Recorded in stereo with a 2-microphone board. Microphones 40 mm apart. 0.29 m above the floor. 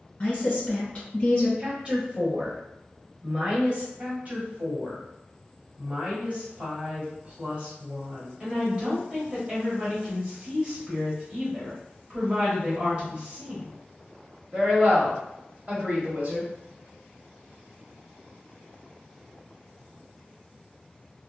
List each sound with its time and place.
0.2 s a woman speaking: 30° left (ahead or behind), 1.8 m
1.6 s a woman speaking: 25° right (ahead or behind), 0.9 m
4.0 s a woman speaking: 40° right (ahead or behind), 1.3 m
8.4 s a woman speaking: 25° right (ahead or behind), 1.1 m
14.5 s a woman speaking: 35° right (ahead or behind), 1.1 m